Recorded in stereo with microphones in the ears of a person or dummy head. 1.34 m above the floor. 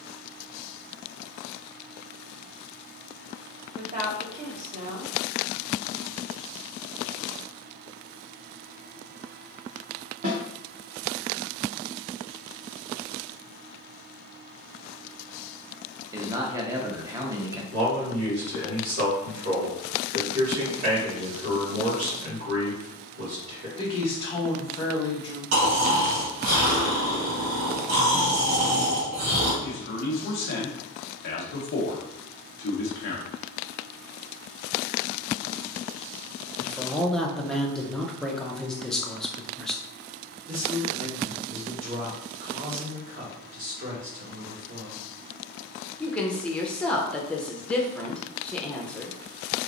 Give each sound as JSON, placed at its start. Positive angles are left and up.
{"t": 3.8, "sound": "a woman speaking", "side_deg": -35, "distance_m": 1.8}
{"t": 10.2, "sound": "a snare drum", "side_deg": -45, "distance_m": 1.4}
{"t": 16.1, "sound": "a man speaking", "side_deg": -20, "distance_m": 0.8}
{"t": 17.7, "sound": "a man speaking", "side_deg": -45, "distance_m": 2.0}
{"t": 23.8, "sound": "a woman speaking", "side_deg": 35, "distance_m": 1.1}
{"t": 25.5, "sound": "snoring", "side_deg": -80, "distance_m": 1.8}
{"t": 29.6, "sound": "a man speaking", "side_deg": 60, "distance_m": 1.0}
{"t": 36.6, "sound": "a man speaking", "side_deg": 0, "distance_m": 0.6}
{"t": 40.5, "sound": "a man speaking", "side_deg": -40, "distance_m": 1.9}
{"t": 46.0, "sound": "a woman speaking", "side_deg": 5, "distance_m": 0.7}